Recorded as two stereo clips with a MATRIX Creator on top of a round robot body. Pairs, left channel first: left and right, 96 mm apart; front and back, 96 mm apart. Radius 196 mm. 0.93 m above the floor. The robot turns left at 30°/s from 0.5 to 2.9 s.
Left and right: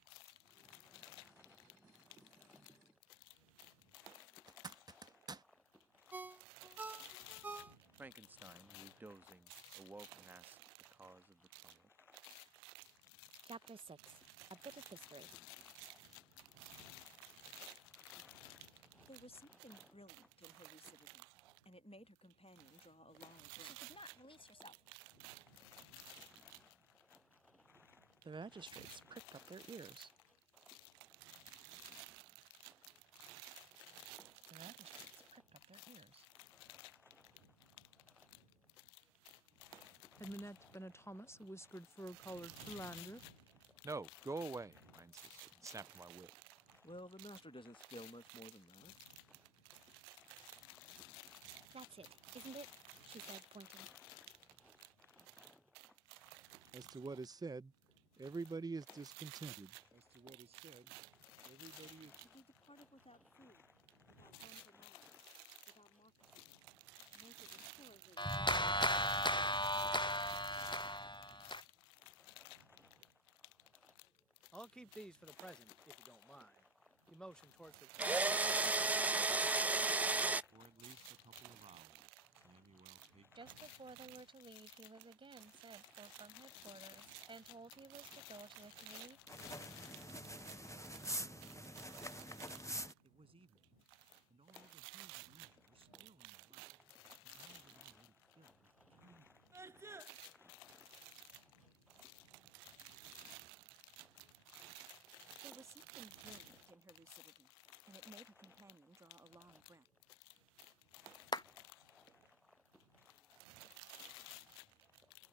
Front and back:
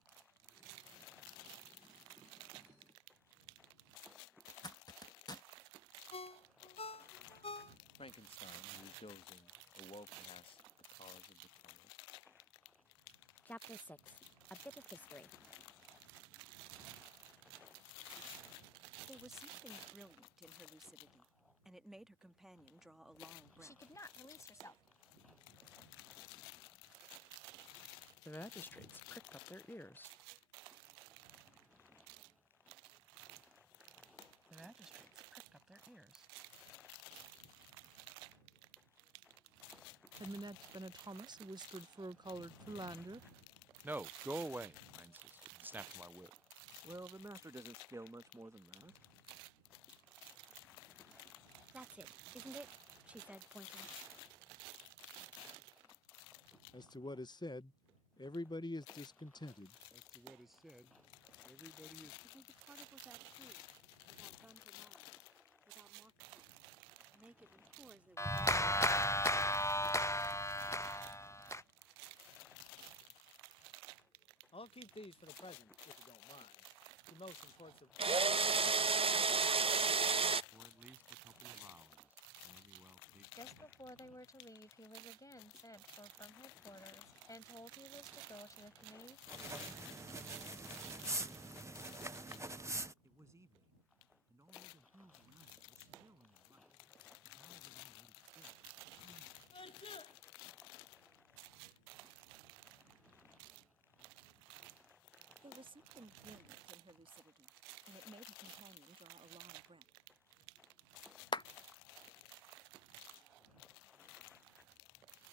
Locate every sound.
4.5 s a zipper: 45° right
6.1 s a ringtone: 20° right
8.0 s a man speaking: 20° right
13.4 s a woman speaking: 70° right
19.1 s a woman speaking: 95° left
23.6 s a woman speaking: 60° left
28.2 s a woman speaking: 65° right
34.5 s a woman speaking: 95° right
40.2 s a woman speaking: 150° left
43.8 s a man speaking: 120° right
46.8 s a man speaking: 120° left
51.7 s a woman speaking: 105° right
56.7 s a man speaking: 40° right
59.9 s a man speaking: 90° right
62.2 s a woman speaking: 105° left
68.2 s a clap: 55° left
74.5 s a man speaking: 5° left
78.0 s a drill: 165° right
80.5 s a man speaking: 105° right
83.3 s a woman speaking: 55° right
89.3 s writing: 135° left
93.0 s a man speaking: 120° right
99.5 s a scream: 30° right
105.4 s a woman speaking: 150° right
111.3 s a clap: 40° left